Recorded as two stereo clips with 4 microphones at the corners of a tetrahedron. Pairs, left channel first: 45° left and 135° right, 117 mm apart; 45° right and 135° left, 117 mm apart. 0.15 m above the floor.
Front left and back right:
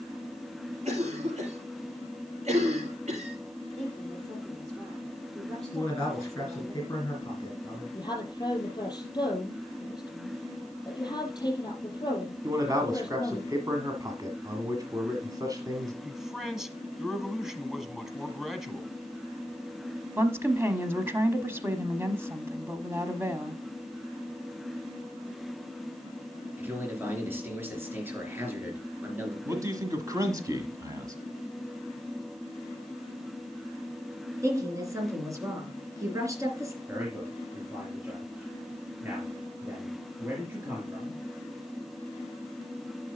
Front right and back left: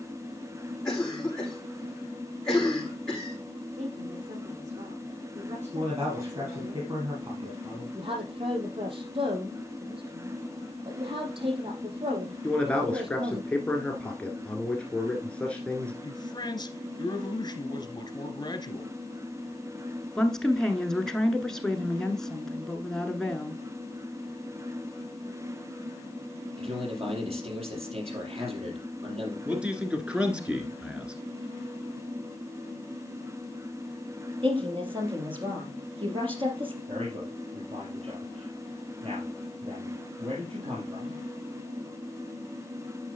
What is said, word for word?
More than that was scraps of paper in her pocket. You haven't thrown the first stone, but you have taken up the throwing. What about with scraps of paper in her pocket, on which were written such things? In France, the revolution was much more gradual. Blunt's companions were trying to persuade him against something, but without avail. You can only divine and distinguish that stakes were hazarded or unknown. What do you think of Kerensky? I asked. Thinking that something was wrong, he rushed up the... Very good, replied the judge. Now, then, where did you come from?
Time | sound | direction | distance
0.8 | a cough | 130° right | 5 m
3.8 | a woman speaking | 135° left | 6.5 m
5.7 | a man speaking | 105° left | 3.5 m
7.9 | a woman speaking | 100° left | 5.5 m
12.4 | a man speaking | 115° right | 1.6 m
16.0 | a man speaking | 50° right | 1.2 m
20.2 | a woman speaking | 120° right | 1.0 m
26.6 | a man speaking | 155° left | 3.5 m
29.4 | a man speaking | 155° right | 1.5 m
34.4 | a woman speaking | 165° left | 3 m
36.9 | a man speaking | 155° left | 2.5 m